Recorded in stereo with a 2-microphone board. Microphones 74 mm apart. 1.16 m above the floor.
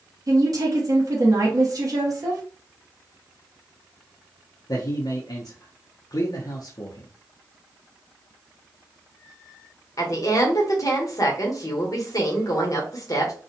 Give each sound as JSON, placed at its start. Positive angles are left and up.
{"t": 0.3, "sound": "a woman speaking", "side_deg": -50, "distance_m": 0.8}
{"t": 4.7, "sound": "a man speaking", "side_deg": 65, "distance_m": 0.5}
{"t": 10.0, "sound": "a woman speaking", "side_deg": 50, "distance_m": 0.9}